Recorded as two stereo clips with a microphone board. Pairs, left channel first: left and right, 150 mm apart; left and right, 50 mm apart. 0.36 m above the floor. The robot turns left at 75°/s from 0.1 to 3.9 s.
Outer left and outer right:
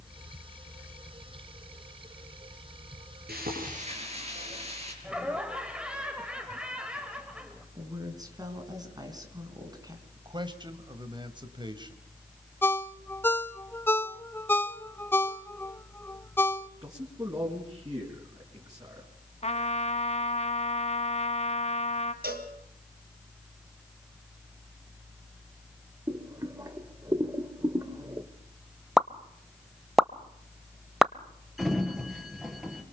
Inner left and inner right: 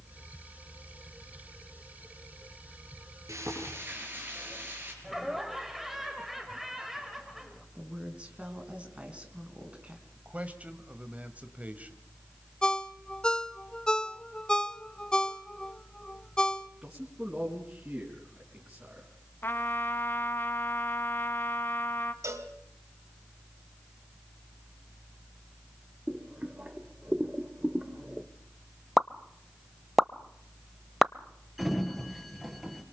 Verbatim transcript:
The words fell as ice on old Ken. Question of emancipation. Doesn't belong here, I think, sir.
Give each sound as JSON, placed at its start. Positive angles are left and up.
{"t": 3.3, "sound": "frying", "azimuth_deg": -95, "distance_m": 7.0}
{"t": 5.0, "sound": "laughter", "side_deg": -5, "distance_m": 2.0}
{"t": 7.8, "sound": "a woman speaking", "side_deg": -25, "distance_m": 4.0}
{"t": 10.2, "sound": "a man speaking", "side_deg": -30, "distance_m": 1.7}
{"t": 12.6, "sound": "a ringtone", "side_deg": 15, "distance_m": 0.7}
{"t": 16.8, "sound": "a man speaking", "side_deg": -25, "distance_m": 4.0}
{"t": 19.4, "sound": "a trumpet", "side_deg": 45, "distance_m": 1.2}
{"t": 22.2, "sound": "a cowbell", "side_deg": -70, "distance_m": 2.5}
{"t": 26.1, "sound": "boiling", "side_deg": -20, "distance_m": 1.5}
{"t": 29.0, "sound": "a pop", "side_deg": 0, "distance_m": 0.7}
{"t": 31.6, "sound": "a sliding door", "side_deg": 0, "distance_m": 2.5}